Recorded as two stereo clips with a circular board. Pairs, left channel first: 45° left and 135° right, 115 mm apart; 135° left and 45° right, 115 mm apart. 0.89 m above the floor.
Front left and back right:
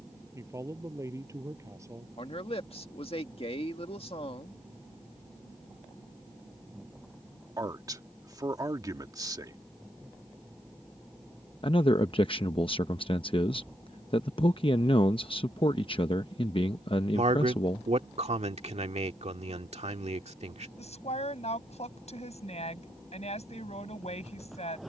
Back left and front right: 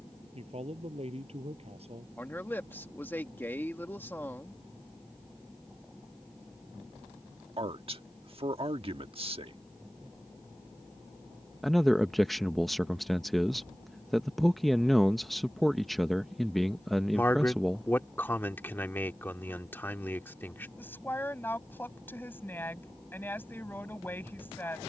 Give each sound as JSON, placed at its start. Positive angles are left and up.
{"t": 0.3, "sound": "a man speaking", "azimuth_deg": -70}
{"t": 2.2, "sound": "a man speaking", "azimuth_deg": 65}
{"t": 7.6, "sound": "a man speaking", "azimuth_deg": -80}
{"t": 11.6, "sound": "a man speaking", "azimuth_deg": 45}
{"t": 17.1, "sound": "a man speaking", "azimuth_deg": -155}
{"t": 20.8, "sound": "a woman speaking", "azimuth_deg": 65}